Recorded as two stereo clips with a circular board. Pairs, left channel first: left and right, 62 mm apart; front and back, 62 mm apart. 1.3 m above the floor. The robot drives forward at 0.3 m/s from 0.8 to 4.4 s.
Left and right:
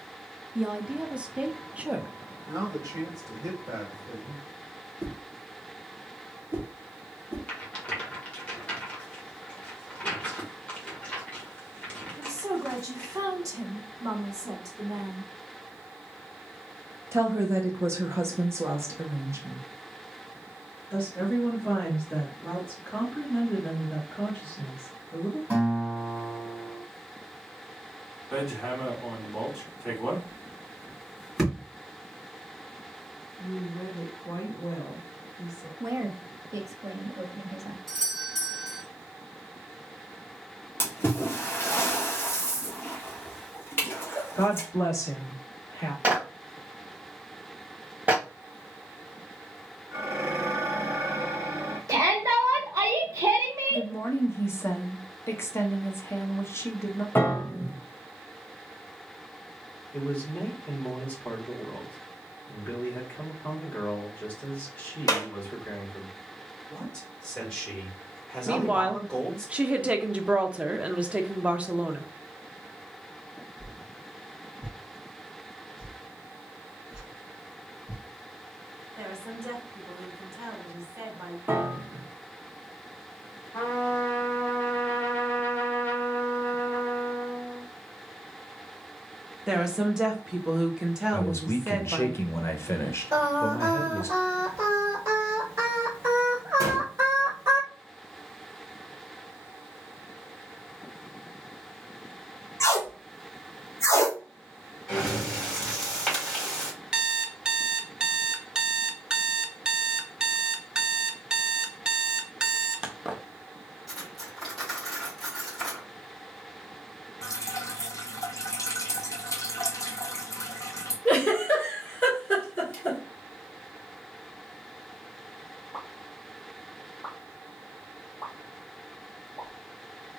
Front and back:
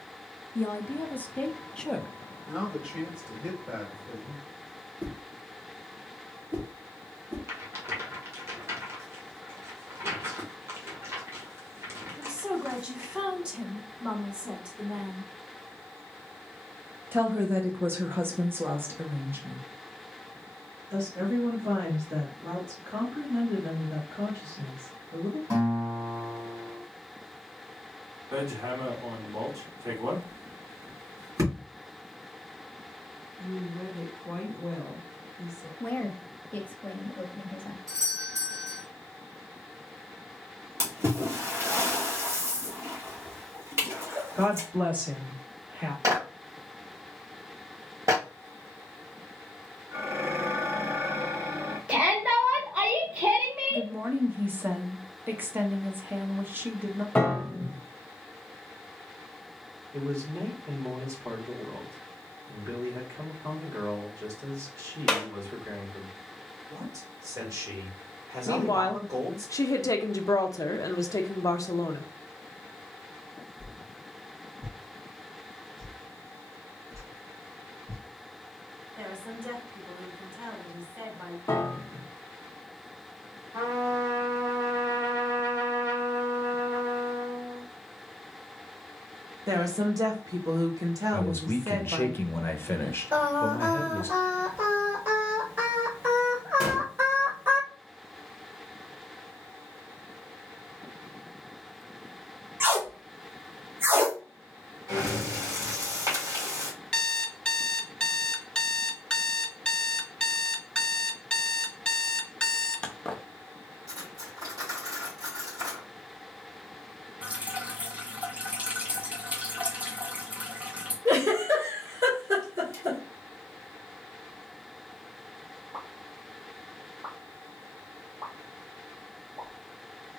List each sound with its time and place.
0.6 s a woman speaking: 25° right, 0.6 m; by 2.2 s 90° right, 0.5 m
2.5 s a man speaking: 100° right, 1.5 m; by 4.9 s 120° right, 1.7 m
5.0 s a whoosh: 130° right, 1.2 m
7.5 s a rattle: 150° left, 1.4 m
12.2 s a woman speaking: 110° right, 1.3 m
17.1 s a woman speaking: 130° right, 1.0 m
20.9 s a woman speaking: 165° left, 1.6 m
25.5 s a guitar: 145° right, 2.5 m
28.3 s hammering: 175° right, 2.5 m
33.4 s a woman speaking: 90° left, 1.8 m
35.8 s a woman speaking: 60° right, 0.8 m
37.9 s a doorbell: 175° left, 2.5 m
40.8 s a splash: 140° left, 1.6 m
44.4 s a woman speaking: 115° left, 1.6 m
46.0 s a clap: 150° right, 1.3 m
49.9 s dishes clattering: 135° right, 1.6 m
51.9 s a shout: 110° right, 1.5 m
53.7 s a woman speaking: 130° left, 0.9 m
57.1 s a piano: 65° left, 1.3 m
59.9 s a man speaking: 155° left, 1.8 m
65.1 s a clap: 80° left, 1.0 m
66.7 s a man speaking: 170° left, 2.5 m
68.5 s a woman speaking: 25° right, 0.7 m
73.6 s a whoosh: 160° right, 2.5 m
79.0 s a woman speaking: 125° right, 2.5 m
81.5 s a piano: 40° right, 0.8 m
83.5 s a trumpet: 145° left, 1.8 m
89.5 s a woman speaking: 170° right, 1.0 m
91.1 s a man speaking: 45° left, 0.7 m
93.1 s singing: 130° right, 2.5 m
96.6 s a gunshot: 110° right, 1.5 m
102.6 s tape being pulled: 125° left, 0.8 m
104.9 s breathing: 165° left, 2.5 m
106.9 s an alarm clock: 40° right, 0.6 m
113.9 s cutlery clinking: 175° left, 2.5 m
117.2 s dripping: 115° left, 0.8 m
121.0 s a giggle: 155° left, 1.9 m
125.7 s a pop: 150° left, 1.5 m